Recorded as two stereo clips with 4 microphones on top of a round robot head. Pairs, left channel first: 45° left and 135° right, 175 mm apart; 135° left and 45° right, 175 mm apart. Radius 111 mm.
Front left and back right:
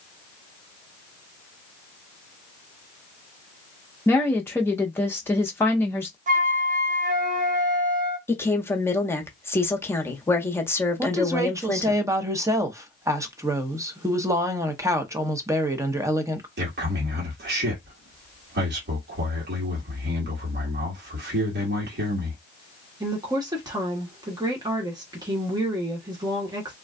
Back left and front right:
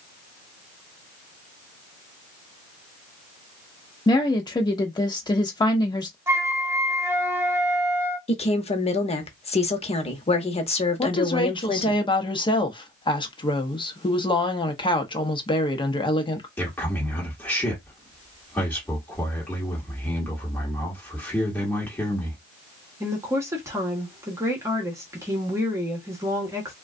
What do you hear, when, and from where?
4.1 s a woman speaking: 105° left, 0.7 m
6.3 s a flute: 115° right, 0.8 m
8.3 s a woman speaking: 115° left, 1.0 m
11.0 s a woman speaking: 170° left, 0.8 m
16.6 s a man speaking: 145° right, 1.4 m
23.0 s a woman speaking: 100° right, 1.2 m